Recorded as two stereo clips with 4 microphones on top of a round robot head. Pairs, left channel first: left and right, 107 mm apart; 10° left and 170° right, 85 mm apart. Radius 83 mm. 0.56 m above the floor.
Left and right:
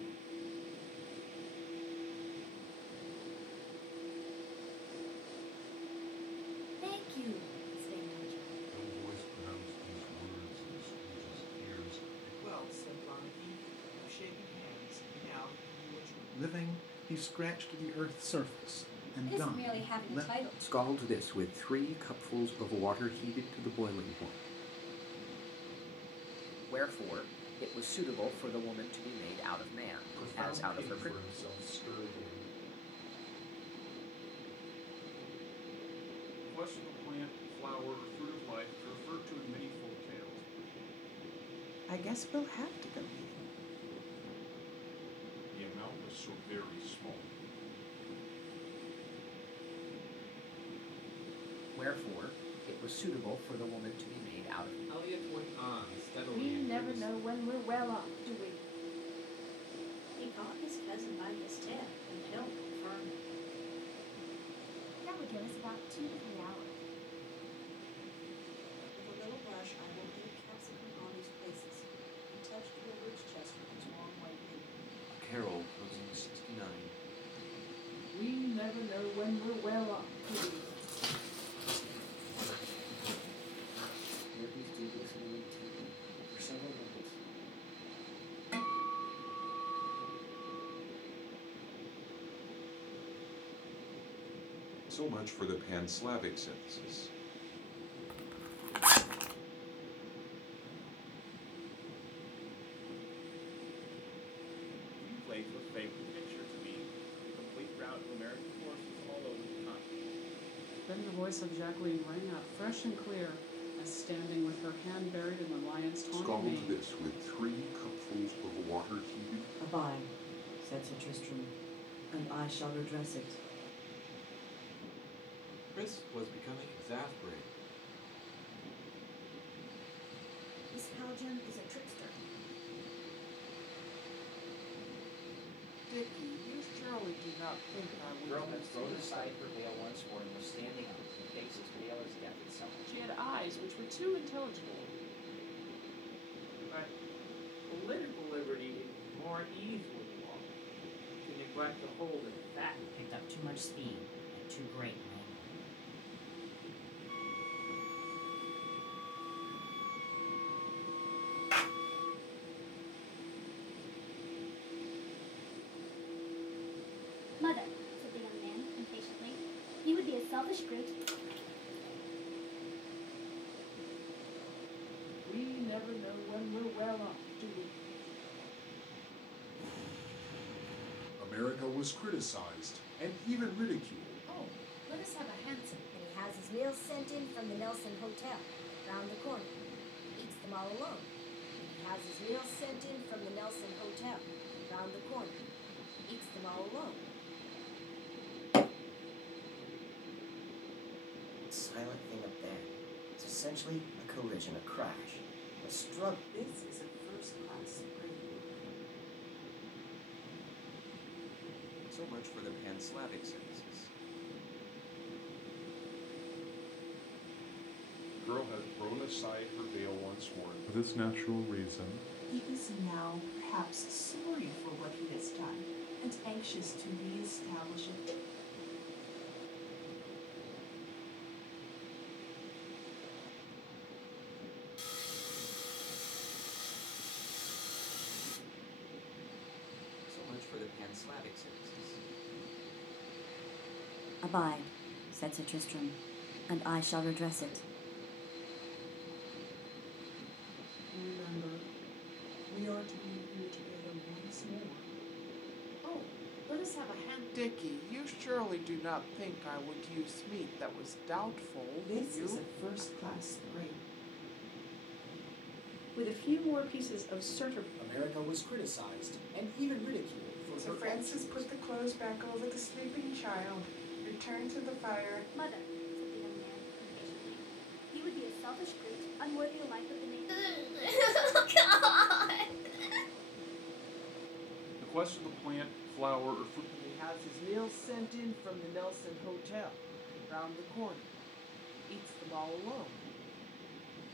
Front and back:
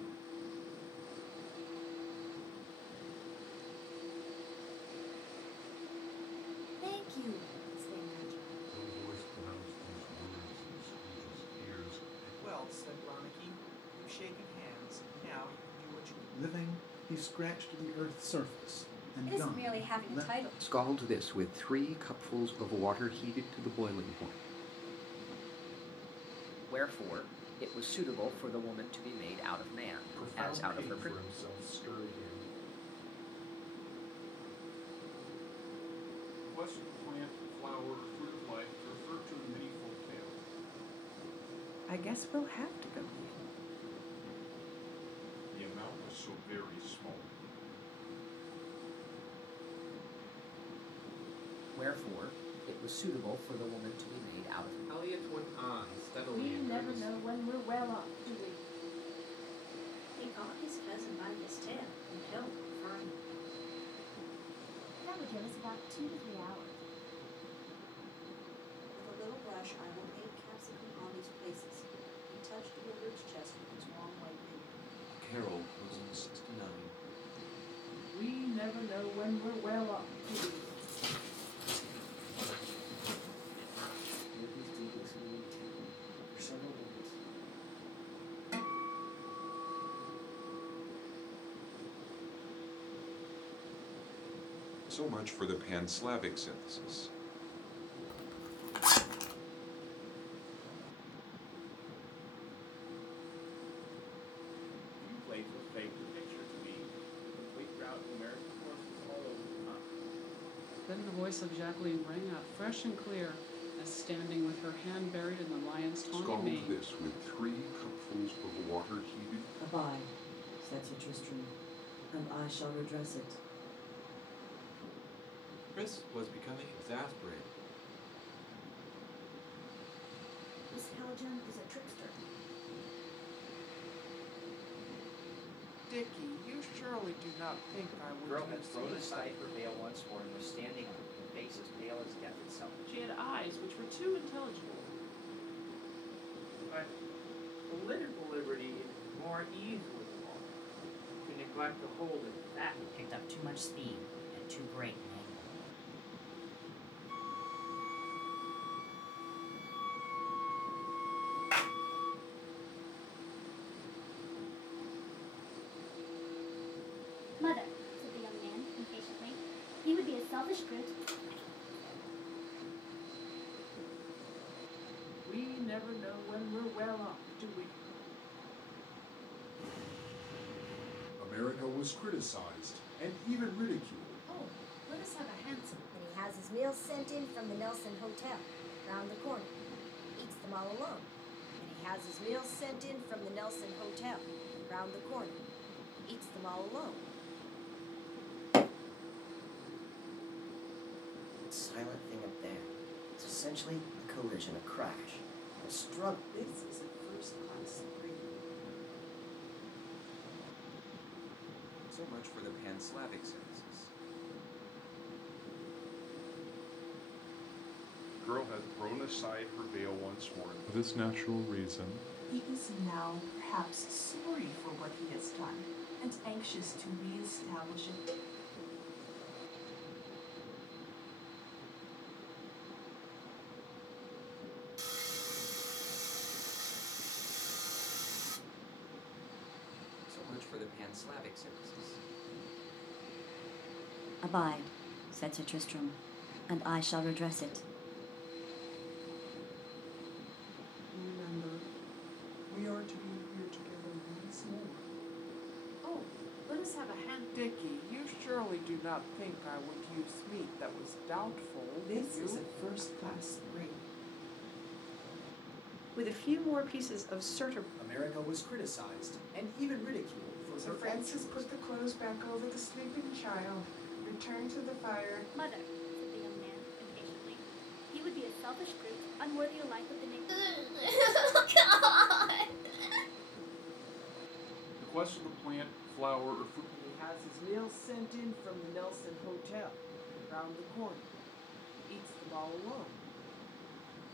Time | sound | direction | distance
6.8 | a woman speaking | 20° right | 1.3 m
8.7 | a man speaking | 45° right | 1.9 m
12.4 | a man speaking | 100° left | 1.8 m
16.3 | a man speaking | 5° left | 0.7 m
19.3 | a woman speaking | 130° left | 1.2 m
20.6 | a man speaking | 125° left | 0.6 m
26.7 | a man speaking | 65° left | 0.6 m
30.1 | a man speaking | 75° left | 2.5 m
36.4 | a man speaking | 10° left | 1.3 m
41.9 | a woman speaking | 60° left | 0.7 m
45.5 | a man speaking | 60° left | 2 m
51.8 | a man speaking | 165° left | 0.8 m
54.9 | a man speaking | 80° left | 2.5 m
56.3 | a woman speaking | 20° right | 0.8 m
60.2 | a woman speaking | 70° left | 2.5 m
65.0 | a woman speaking | straight behind | 0.9 m
69.0 | a woman speaking | 115° left | 2.0 m
75.1 | a man speaking | 15° left | 1.1 m
78.1 | a woman speaking | 65° left | 1.5 m
80.2 | footsteps | 15° right | 1.6 m
84.3 | a man speaking | 30° right | 1.7 m
88.5 | a guitar | 150° right | 0.7 m
94.9 | a man speaking | 105° left | 0.7 m
98.1 | a zipper | 20° right | 0.6 m
105.0 | a man speaking | straight ahead | 1.0 m
110.9 | a woman speaking | 80° left | 0.7 m
116.1 | a man speaking | 65° right | 0.9 m
119.6 | a woman speaking | straight ahead | 1.3 m
125.8 | a man speaking | 95° left | 1.1 m
130.7 | a woman speaking | 120° right | 1.0 m
135.9 | a woman speaking | 95° left | 0.7 m
138.2 | a man speaking | 90° left | 1.7 m
142.9 | a woman speaking | 55° right | 0.9 m
146.7 | a man speaking | 75° left | 2 m
152.8 | a man speaking | 105° left | 2.5 m
157.1 | a flute | 85° right | 1.9 m
161.5 | a clap | 75° left | 2.5 m
167.4 | a woman speaking | 110° right | 1.0 m
171.0 | a splash | 65° right | 1.2 m
175.2 | a woman speaking | 90° left | 2.5 m
179.6 | an explosion | 80° right | 1.4 m
181.2 | a man speaking | 5° right | 1.0 m
184.3 | a woman speaking | 90° right | 1.2 m
185.9 | a woman speaking | 145° left | 0.8 m
191.6 | a woman speaking | 95° left | 0.8 m
198.5 | hammering | 140° left | 1.0 m
201.5 | a man speaking | 75° right | 1.3 m
206.3 | a woman speaking | 20° left | 1.4 m
211.9 | a man speaking | 50° left | 0.8 m
218.2 | a man speaking | 85° left | 1.0 m
220.7 | a man speaking | 130° left | 0.6 m
222.3 | a woman speaking | 75° left | 2.5 m
228.1 | a cowbell | 85° left | 2 m
234.8 | sawing | 135° left | 0.5 m
240.1 | a man speaking | 100° left | 1.1 m
244.2 | a woman speaking | 70° left | 0.6 m
250.9 | a woman speaking | 95° right | 1.0 m
255.8 | a woman speaking | 75° left | 2 m
257.4 | a woman speaking | straight ahead | 0.7 m
261.8 | a woman speaking | 65° left | 1.4 m
266.0 | a woman speaking | 105° left | 0.9 m
267.8 | a man speaking | 75° right | 1.0 m
270.6 | a woman speaking | 25° right | 2 m
275.4 | a woman speaking | 135° left | 0.7 m
280.3 | crying | 150° left | 0.7 m
284.8 | a man speaking | 30° right | 0.7 m
286.7 | a woman speaking | 30° right | 0.6 m